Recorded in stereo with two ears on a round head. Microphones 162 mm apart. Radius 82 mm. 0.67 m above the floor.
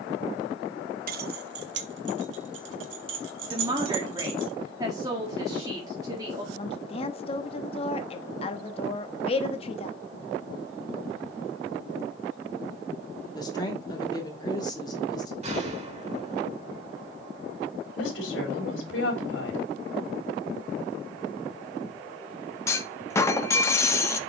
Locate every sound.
1.1 s keys jangling: 50° right (ahead or behind), 0.6 m; by 4.5 s 80° right, 3 m
3.5 s a woman speaking: 20° right (ahead or behind), 1.5 m
6.5 s a woman speaking: 30° left (ahead or behind), 1.0 m
13.3 s a woman speaking: 20° left (ahead or behind), 1.5 m
15.4 s a gunshot: 40° right (ahead or behind), 4 m
18.0 s a woman speaking: 70° left (ahead or behind), 3 m
22.7 s a clunk: 15° left (ahead or behind), 1.0 m